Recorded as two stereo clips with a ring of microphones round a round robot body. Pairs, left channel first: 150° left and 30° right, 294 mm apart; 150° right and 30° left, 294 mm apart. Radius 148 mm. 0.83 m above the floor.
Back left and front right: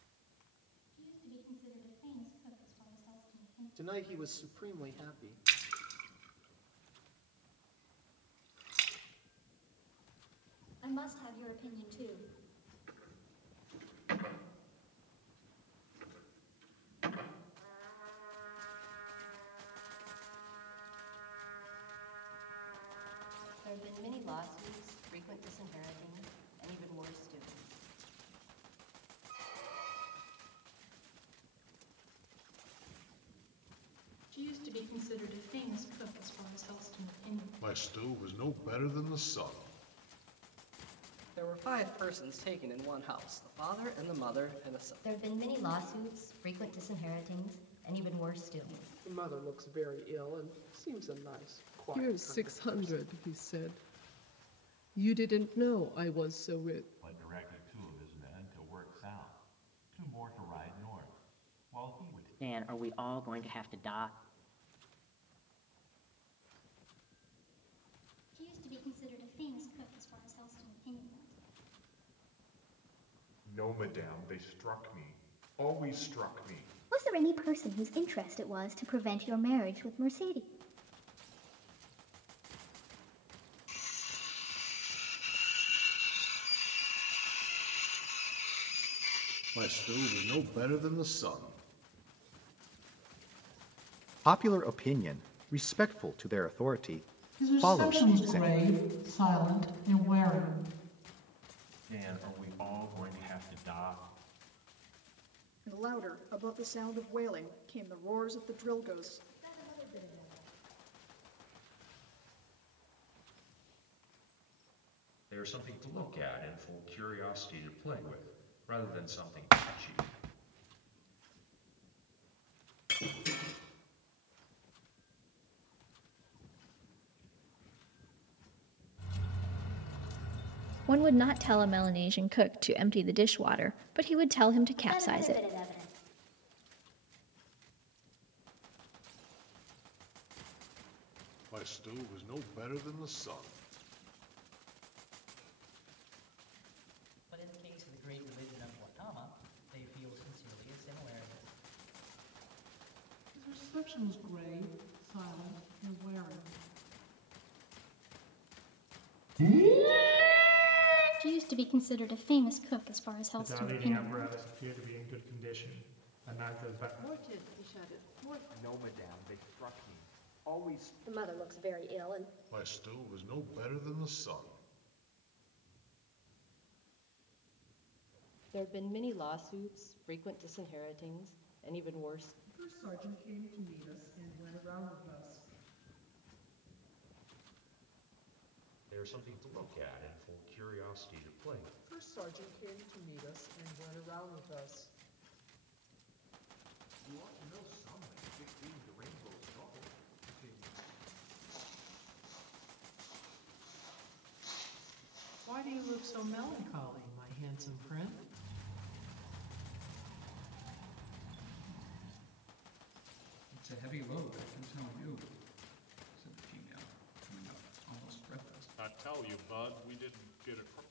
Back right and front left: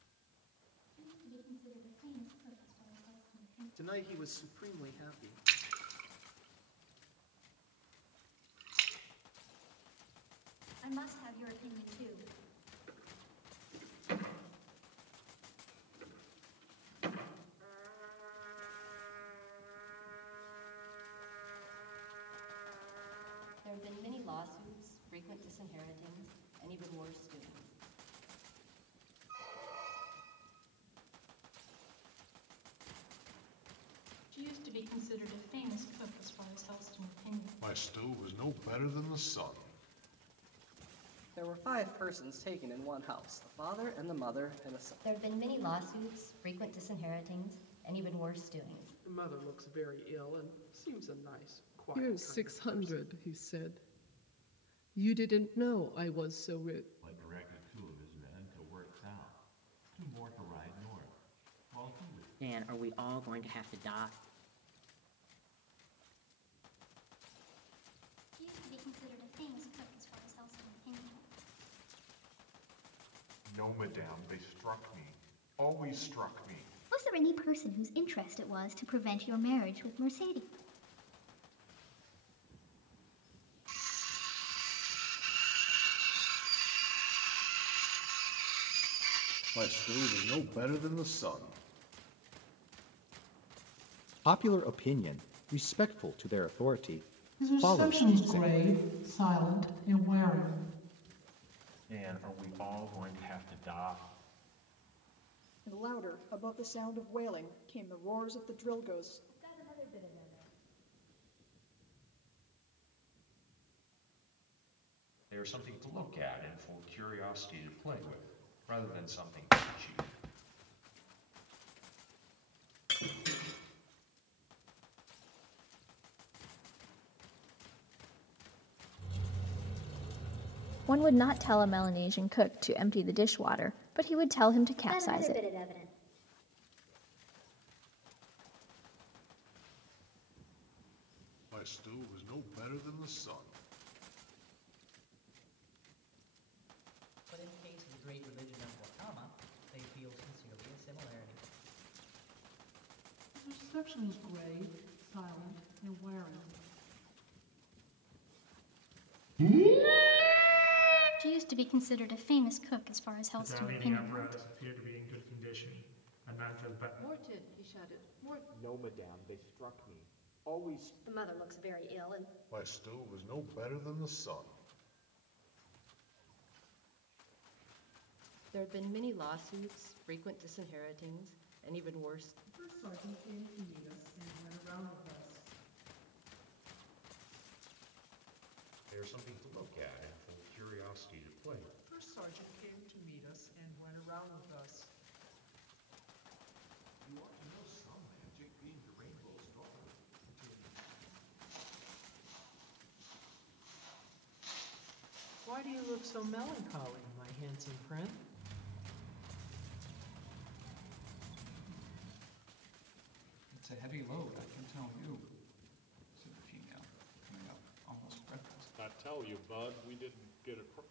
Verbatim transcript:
Tonight he was supremely happy. I must have your opinion too. There have been many lawsuits, frequent disinheriting, and even more students. She used to be considered a famous cook as far as health and opinion. My stove is no better than the sun. There were five persons taken in one house, the father and the mother and a son. There have been many lawsuits, frequent disinheritings, and even worse doings. The mother looks very ill and seems a nice, quiet Here's six hundred, he said. You didn't know I was so rich. But directed two of his men to work south, two more to ride north, while he would... And are we all going to have to die? She used to be considered a famous cook as far as health and opinion. No, madame, they struck me. Always struck me. Was there any person whose interest it was to prevent your marriage with Mercedes? My stove is no better than the sun. Popular opinion, respectful to their authority, his reception was grave, silent, and wearing. And are we all going to have to die? And louder, above the sound of wailing, came the roars of the drill ghosts. I've got another bit of evidence. They are something to look at and full of curiosity to play with, rather than something to achieve. One would not tell a Melanesian cook to empty the dishwater, but he would tell him to capsize it. My stove is no better than the sun. But in the case of the great religion of Gautama, they feel sincerely a similarity. His reception was grave, silent, and wearing. She used to be considered a famous cook as far as health and opinion. The apparatus appeared to be in good condition. And man says back. Morton, he shouted. Morton. No, madame, they struck me. Always. The mother looks very ill and... My stove is no better than the sun. There have been many lawsuits, frequent disinheritings, and even worse. The first sergeant came to meet us and went around with us. There's something to look at and full curiosity to play. The first sergeant came to meet us and went around with us. You ought to know some magic, being the rainbow's bubble. Why do you look so melancholy, my handsome friend? It's a heavy load, I can tell you, said the female, coming up almost breathless. I tell you, Bud, we didn't get across.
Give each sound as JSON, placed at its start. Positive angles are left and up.
{"t": 0.9, "sound": "a woman speaking", "azimuth_deg": 145, "distance_m": 6.0}
{"t": 3.8, "sound": "a man speaking", "azimuth_deg": -105, "distance_m": 2.5}
{"t": 5.5, "sound": "a splash", "azimuth_deg": 10, "distance_m": 1.9}
{"t": 10.8, "sound": "a woman speaking", "azimuth_deg": -135, "distance_m": 4.5}
{"t": 12.9, "sound": "a drawer", "azimuth_deg": -45, "distance_m": 8.5}
{"t": 17.6, "sound": "a trumpet", "azimuth_deg": -20, "distance_m": 9.5}
{"t": 23.6, "sound": "a woman speaking", "azimuth_deg": -40, "distance_m": 5.5}
{"t": 29.3, "sound": "a squeak", "azimuth_deg": -50, "distance_m": 2.0}
{"t": 34.3, "sound": "a woman speaking", "azimuth_deg": -160, "distance_m": 3.5}
{"t": 37.6, "sound": "a man speaking", "azimuth_deg": -170, "distance_m": 1.9}
{"t": 41.4, "sound": "a man speaking", "azimuth_deg": -50, "distance_m": 2.0}
{"t": 45.0, "sound": "a woman speaking", "azimuth_deg": -170, "distance_m": 3.5}
{"t": 49.0, "sound": "a woman speaking", "azimuth_deg": -105, "distance_m": 2.5}
{"t": 52.0, "sound": "a woman speaking", "azimuth_deg": 180, "distance_m": 0.7}
{"t": 57.0, "sound": "a man speaking", "azimuth_deg": -20, "distance_m": 4.5}
{"t": 62.4, "sound": "a man speaking", "azimuth_deg": 65, "distance_m": 1.0}
{"t": 68.3, "sound": "a woman speaking", "azimuth_deg": -140, "distance_m": 5.0}
{"t": 73.5, "sound": "a man speaking", "azimuth_deg": -160, "distance_m": 3.5}
{"t": 76.9, "sound": "a woman speaking", "azimuth_deg": -110, "distance_m": 1.1}
{"t": 83.7, "sound": "cutlery clinking", "azimuth_deg": 80, "distance_m": 0.5}
{"t": 89.5, "sound": "a man speaking", "azimuth_deg": -70, "distance_m": 1.5}
{"t": 94.2, "sound": "a man speaking", "azimuth_deg": -125, "distance_m": 0.5}
{"t": 97.4, "sound": "a woman speaking", "azimuth_deg": 180, "distance_m": 7.5}
{"t": 101.9, "sound": "a man speaking", "azimuth_deg": -55, "distance_m": 5.5}
{"t": 105.7, "sound": "a woman speaking", "azimuth_deg": -80, "distance_m": 1.6}
{"t": 109.3, "sound": "a woman speaking", "azimuth_deg": -175, "distance_m": 4.0}
{"t": 115.3, "sound": "a man speaking", "azimuth_deg": -165, "distance_m": 5.0}
{"t": 119.5, "sound": "a door slam", "azimuth_deg": -60, "distance_m": 0.6}
{"t": 122.9, "sound": "breaking glass", "azimuth_deg": -150, "distance_m": 6.0}
{"t": 129.0, "sound": "keys jangling", "azimuth_deg": 140, "distance_m": 2.0}
{"t": 130.9, "sound": "a woman speaking", "azimuth_deg": -75, "distance_m": 0.5}
{"t": 134.8, "sound": "a woman speaking", "azimuth_deg": 145, "distance_m": 2.5}
{"t": 141.5, "sound": "a man speaking", "azimuth_deg": -120, "distance_m": 2.0}
{"t": 147.3, "sound": "a man speaking", "azimuth_deg": 150, "distance_m": 5.0}
{"t": 153.3, "sound": "a woman speaking", "azimuth_deg": -65, "distance_m": 9.5}
{"t": 159.4, "sound": "a scream", "azimuth_deg": -5, "distance_m": 2.5}
{"t": 161.2, "sound": "a woman speaking", "azimuth_deg": -135, "distance_m": 1.3}
{"t": 163.4, "sound": "a man speaking", "azimuth_deg": -100, "distance_m": 6.5}
{"t": 167.0, "sound": "a woman speaking", "azimuth_deg": -175, "distance_m": 2.0}
{"t": 168.5, "sound": "a man speaking", "azimuth_deg": 140, "distance_m": 1.8}
{"t": 171.1, "sound": "a woman speaking", "azimuth_deg": -105, "distance_m": 2.0}
{"t": 172.5, "sound": "a man speaking", "azimuth_deg": -70, "distance_m": 2.5}
{"t": 178.5, "sound": "a woman speaking", "azimuth_deg": 80, "distance_m": 1.0}
{"t": 182.5, "sound": "a woman speaking", "azimuth_deg": -70, "distance_m": 9.0}
{"t": 188.9, "sound": "a man speaking", "azimuth_deg": -20, "distance_m": 3.0}
{"t": 191.8, "sound": "a woman speaking", "azimuth_deg": -135, "distance_m": 3.5}
{"t": 197.1, "sound": "a man speaking", "azimuth_deg": -125, "distance_m": 9.5}
{"t": 200.8, "sound": "footsteps", "azimuth_deg": -130, "distance_m": 10.0}
{"t": 205.5, "sound": "a woman speaking", "azimuth_deg": -60, "distance_m": 2.5}
{"t": 208.3, "sound": "keys jangling", "azimuth_deg": -25, "distance_m": 3.5}
{"t": 213.5, "sound": "a man speaking", "azimuth_deg": -160, "distance_m": 6.5}
{"t": 218.8, "sound": "a man speaking", "azimuth_deg": 145, "distance_m": 2.5}